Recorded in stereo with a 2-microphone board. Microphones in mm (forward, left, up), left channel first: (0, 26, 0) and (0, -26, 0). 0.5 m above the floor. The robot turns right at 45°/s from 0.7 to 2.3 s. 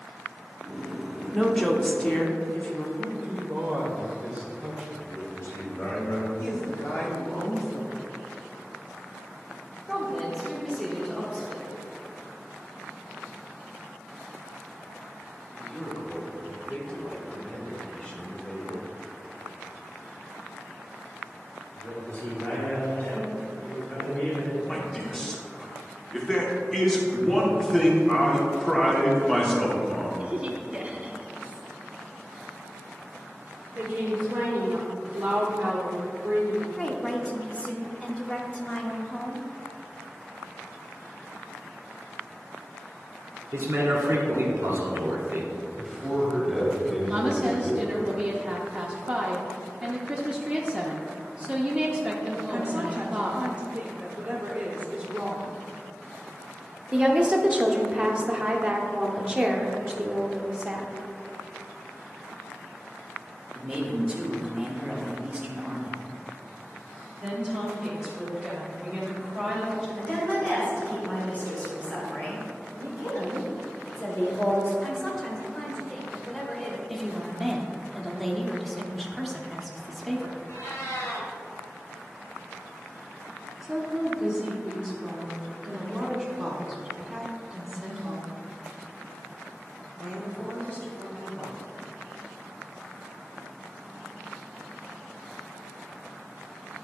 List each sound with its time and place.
1.3 s a woman speaking: 10° left, 0.9 m; by 2.9 s 55° left, 0.9 m
3.0 s a man speaking: 10° right (ahead or behind), 2 m
5.0 s a man speaking: 55° left (ahead or behind), 2 m
6.4 s a woman speaking: 60° left (ahead or behind), 2.5 m
9.9 s a woman speaking: 5° left (ahead or behind), 1.3 m
15.6 s a man speaking: 25° left (ahead or behind), 2 m
21.8 s a man speaking: 40° left (ahead or behind), 1.8 m
24.7 s a man speaking: 15° left (ahead or behind), 1.0 m
30.2 s a woman speaking: 20° right (ahead or behind), 0.7 m
33.8 s a woman speaking: 35° right (ahead or behind), 1.5 m
36.8 s a woman speaking: 25° left (ahead or behind), 0.8 m
43.5 s a man speaking: 45° right (ahead or behind), 1.4 m
45.8 s a man speaking: centre (ahead or behind), 1.3 m
47.1 s a woman speaking: 15° right (ahead or behind), 0.6 m
52.5 s a woman speaking: 25° right (ahead or behind), 0.8 m
56.9 s a woman speaking: 20° right (ahead or behind), 0.8 m
63.5 s a man speaking: 15° right (ahead or behind), 1.2 m
67.2 s a woman speaking: 5° right (ahead or behind), 2.5 m
70.0 s a woman speaking: 35° left (ahead or behind), 2.5 m
72.7 s a woman speaking: 45° left (ahead or behind), 2.0 m
74.8 s a woman speaking: 15° left (ahead or behind), 1.4 m
76.9 s a woman speaking: 5° left (ahead or behind), 0.8 m
80.5 s a cat meowing: 70° left (ahead or behind), 1.1 m
83.6 s a woman speaking: 10° right (ahead or behind), 1.3 m
90.0 s a woman speaking: 30° left (ahead or behind), 2.5 m